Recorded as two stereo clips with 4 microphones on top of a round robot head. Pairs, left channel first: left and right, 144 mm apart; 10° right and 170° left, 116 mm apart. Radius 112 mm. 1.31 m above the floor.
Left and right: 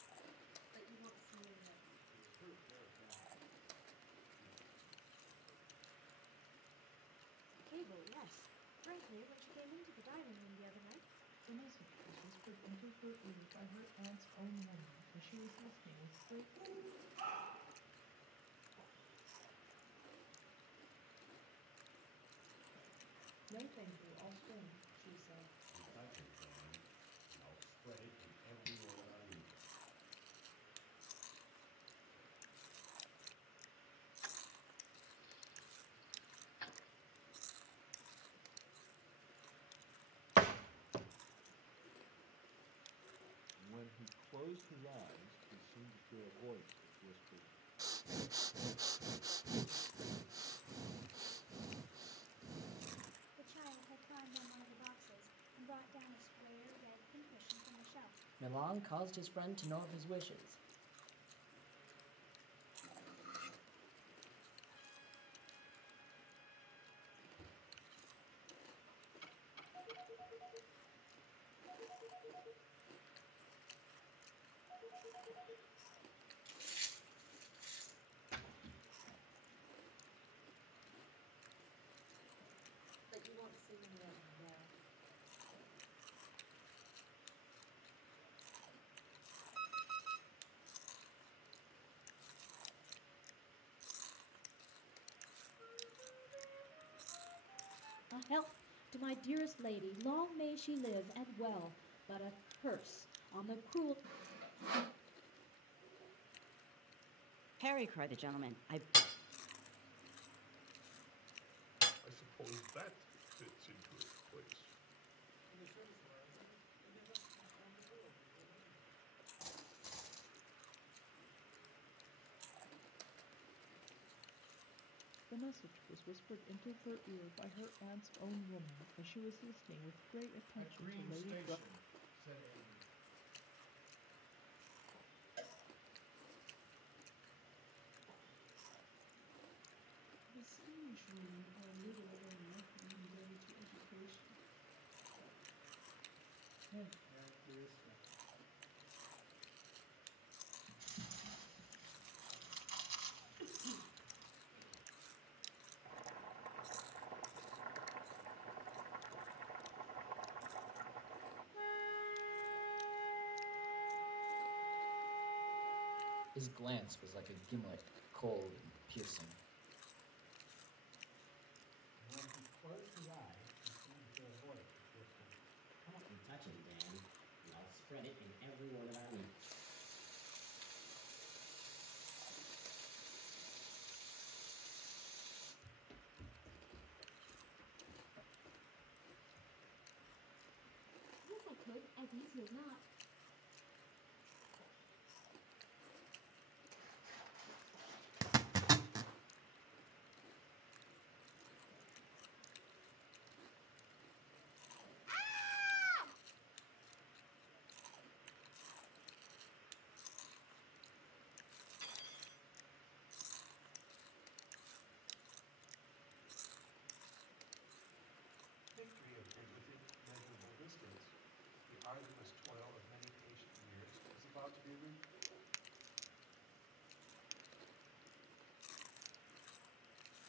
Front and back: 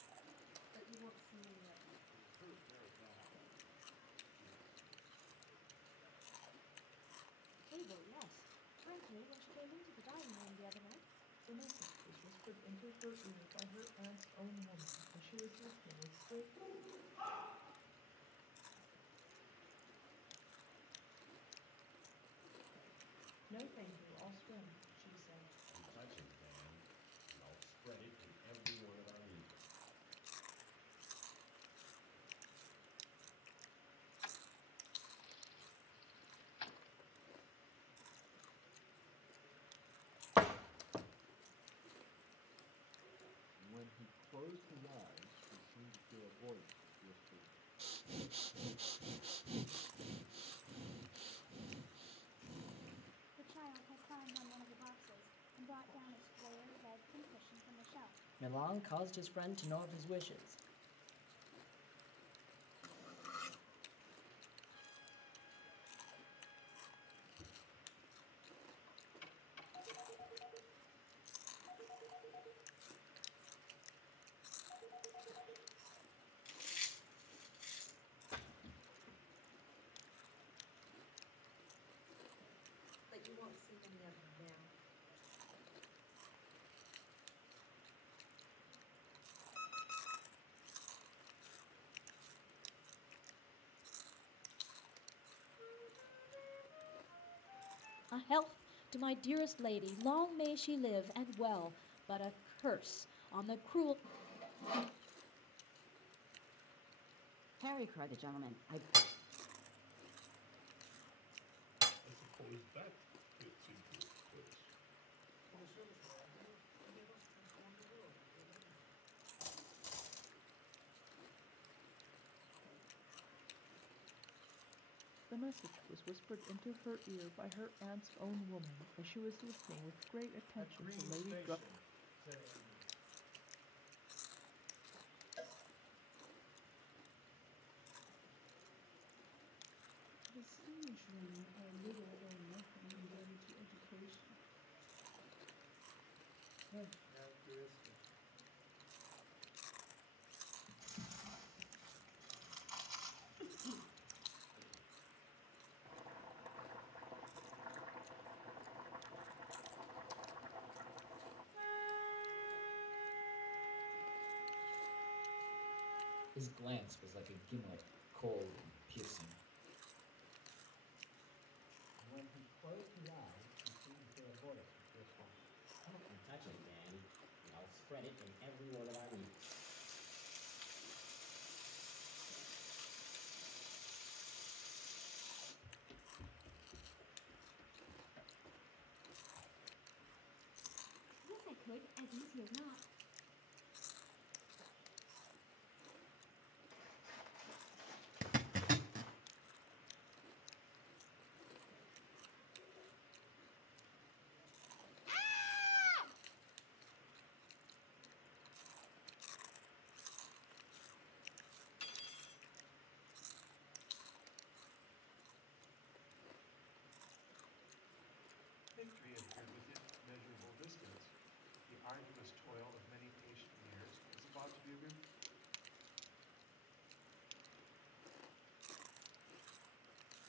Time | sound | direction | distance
0.7 | a woman speaking | 70° right | 7 m
2.1 | a man speaking | 25° right | 8 m
7.7 | a woman speaking | 60° right | 0.9 m
11.5 | a woman speaking | 50° right | 5 m
16.6 | a shout | 85° right | 5 m
23.5 | a woman speaking | 30° right | 5.5 m
25.7 | a man speaking | 15° left | 3 m
28.6 | a finger snap | 55° left | 1.1 m
34.2 | keys jangling | 20° left | 3 m
40.4 | a door slam | 105° right | 0.7 m
43.6 | a man speaking | 130° right | 1.1 m
47.8 | breathing | 155° right | 0.6 m
53.4 | a woman speaking | 110° right | 2 m
58.4 | a man speaking | 35° right | 0.9 m
62.8 | cutlery clinking | 55° left | 1.1 m
64.7 | a trumpet | 15° left | 4.5 m
67.4 | knocking | 25° right | 9.5 m
69.7 | a phone ringing | 30° right | 4.5 m
76.5 | chewing | 25° right | 4.5 m
78.3 | a splash | 60° right | 3 m
83.1 | a woman speaking | 25° right | 4.5 m
89.5 | an alarm clock | straight ahead | 3 m
95.6 | a flute | 15° right | 3 m
98.1 | a woman speaking | 35° left | 0.7 m
104.0 | sawing | 70° right | 0.9 m
107.6 | a woman speaking | 130° right | 0.6 m
108.9 | hammering | 135° left | 1.1 m
112.0 | a man speaking | 175° right | 1.6 m
115.5 | a man speaking | 25° right | 4 m
119.4 | a dropped coin | 5° right | 3 m
125.3 | a woman speaking | 95° left | 0.5 m
130.6 | a man speaking | 85° right | 5 m
135.4 | a cowbell | 100° right | 1.5 m
140.3 | a woman speaking | 65° right | 5.5 m
146.7 | a man speaking | 50° right | 7 m
150.7 | chewing | 95° right | 2 m
153.4 | a cough | 70° right | 2.5 m
155.8 | boiling | 115° right | 2.0 m
161.5 | a flute | 150° left | 0.8 m
166.3 | a man speaking | 145° right | 1.7 m
172.0 | a man speaking | straight ahead | 6 m
176.1 | a man speaking | 55° right | 5 m
179.4 | frying | 30° right | 4 m
185.6 | running footsteps | 10° left | 1.6 m
191.2 | a woman speaking | 25° right | 1.6 m
196.7 | footsteps | 50° right | 4 m
198.2 | a zipper | 155° right | 0.5 m
205.1 | a scream | 15° left | 3 m
211.8 | cutlery clinking | 20° left | 5 m
218.8 | a man speaking | 25° right | 5 m
225.0 | a crack | 160° right | 0.5 m